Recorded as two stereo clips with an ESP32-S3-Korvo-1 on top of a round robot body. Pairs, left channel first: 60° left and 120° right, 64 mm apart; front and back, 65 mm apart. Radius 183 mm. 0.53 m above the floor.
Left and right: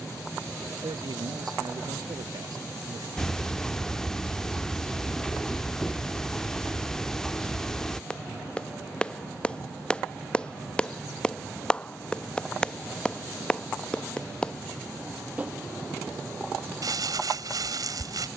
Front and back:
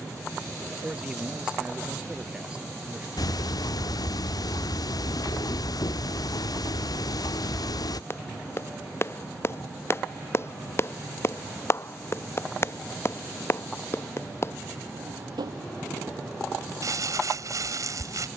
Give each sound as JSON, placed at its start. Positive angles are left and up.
{"t": 0.8, "sound": "a man speaking", "azimuth_deg": -105}
{"t": 3.2, "sound": "ticking", "azimuth_deg": -25}
{"t": 8.1, "sound": "a clap", "azimuth_deg": -10}
{"t": 14.9, "sound": "a drawer", "azimuth_deg": 170}
{"t": 16.8, "sound": "crumpling", "azimuth_deg": -145}